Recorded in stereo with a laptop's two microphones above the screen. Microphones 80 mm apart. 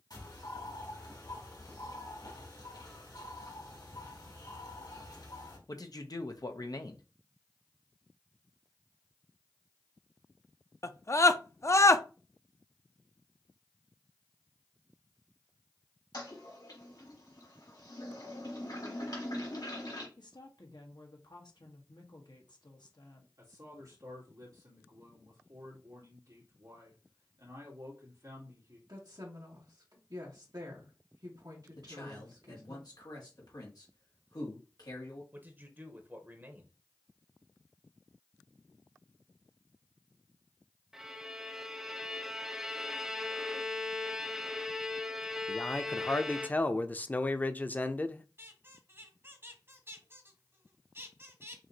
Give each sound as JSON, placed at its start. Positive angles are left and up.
{"t": 0.1, "sound": "a bird", "side_deg": 75, "distance_m": 3.0}
{"t": 5.7, "sound": "a man speaking", "side_deg": 60, "distance_m": 0.7}
{"t": 10.8, "sound": "a scream", "side_deg": 40, "distance_m": 0.5}
{"t": 16.1, "sound": "a toilet flushing", "side_deg": 70, "distance_m": 2.5}
{"t": 20.2, "sound": "a woman speaking", "side_deg": 75, "distance_m": 1.2}
{"t": 23.4, "sound": "a man speaking", "side_deg": -55, "distance_m": 2.5}
{"t": 28.9, "sound": "a woman speaking", "side_deg": -60, "distance_m": 1.3}
{"t": 31.8, "sound": "a man speaking", "side_deg": 65, "distance_m": 1.7}
{"t": 35.3, "sound": "a man speaking", "side_deg": -25, "distance_m": 0.9}
{"t": 40.9, "sound": "a violin", "side_deg": -5, "distance_m": 0.5}
{"t": 45.5, "sound": "a man speaking", "side_deg": 20, "distance_m": 0.5}
{"t": 48.4, "sound": "a squeak", "side_deg": -35, "distance_m": 1.1}